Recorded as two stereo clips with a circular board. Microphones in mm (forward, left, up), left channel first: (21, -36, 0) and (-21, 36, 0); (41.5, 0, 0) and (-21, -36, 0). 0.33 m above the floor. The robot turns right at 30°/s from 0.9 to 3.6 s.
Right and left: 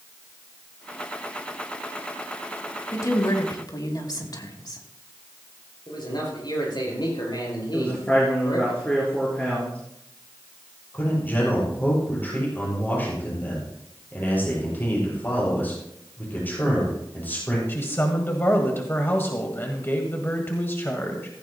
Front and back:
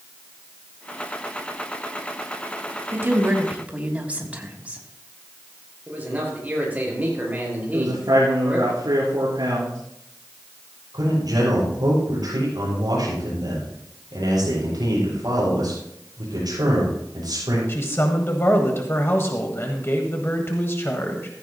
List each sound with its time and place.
2.9 s a woman speaking: 105° right, 2.5 m; by 4.8 s 80° right, 2.5 m
5.9 s a man speaking: 85° right, 6 m
7.7 s a man speaking: 135° right, 4 m
10.9 s a man speaking: 130° right, 6.5 m
17.7 s a man speaking: 5° right, 1.5 m